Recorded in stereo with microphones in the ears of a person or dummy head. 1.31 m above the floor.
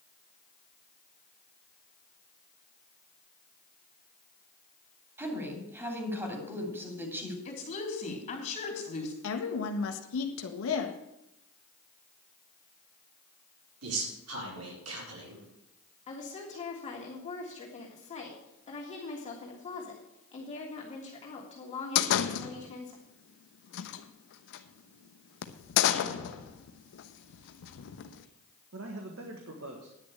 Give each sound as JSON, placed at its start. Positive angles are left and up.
{"t": 5.2, "sound": "a woman speaking", "side_deg": -10, "distance_m": 3.0}
{"t": 7.5, "sound": "a woman speaking", "side_deg": 50, "distance_m": 4.0}
{"t": 9.2, "sound": "a woman speaking", "side_deg": 70, "distance_m": 1.4}
{"t": 13.8, "sound": "a man speaking", "side_deg": -80, "distance_m": 4.5}
{"t": 16.1, "sound": "a woman speaking", "side_deg": 30, "distance_m": 3.0}
{"t": 21.9, "sound": "a door slam", "side_deg": 65, "distance_m": 0.9}
{"t": 28.7, "sound": "a man speaking", "side_deg": -70, "distance_m": 1.5}